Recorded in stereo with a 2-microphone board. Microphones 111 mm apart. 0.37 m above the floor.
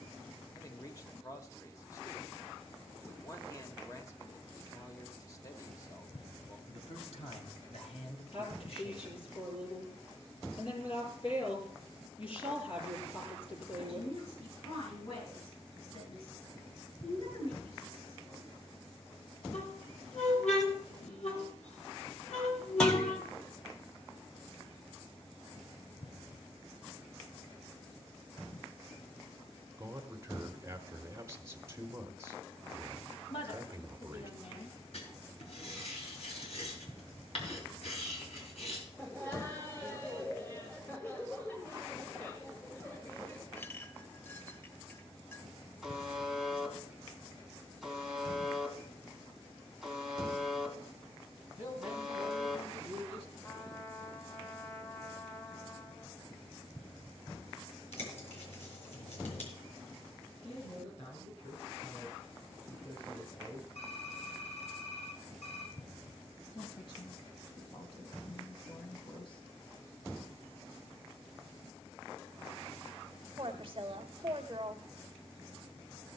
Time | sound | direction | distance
0.5 | a man speaking | 30° left (ahead or behind) | 1.4 m
6.7 | a man speaking | 65° left (ahead or behind) | 2.5 m
8.3 | a woman speaking | 55° left (ahead or behind) | 6.5 m
13.8 | a woman speaking | 60° left (ahead or behind) | 5 m
19.5 | a squeak | 75° left (ahead or behind) | 3 m
22.8 | a clunk | 10° left (ahead or behind) | 1.2 m
29.8 | a man speaking | 25° right (ahead or behind) | 1.5 m
33.3 | a woman speaking | 55° left (ahead or behind) | 2.5 m
34.9 | writing | 65° left (ahead or behind) | 3.5 m
39.0 | laughter | 20° left (ahead or behind) | 1.7 m
43.6 | a clink | 20° left (ahead or behind) | 1.1 m
45.8 | a buzzer | centre (ahead or behind) | 2.5 m
51.6 | a man speaking | 60° left (ahead or behind) | 3 m
53.4 | a trumpet | 15° left (ahead or behind) | 1.3 m
57.9 | a bird | 75° left (ahead or behind) | 4.5 m
60.4 | a man speaking | 60° left (ahead or behind) | 3 m
63.8 | typing on a keyboard | 70° left (ahead or behind) | 2.5 m
66.5 | a woman speaking | 50° left (ahead or behind) | 2.5 m
73.4 | a woman speaking | 40° right (ahead or behind) | 1.1 m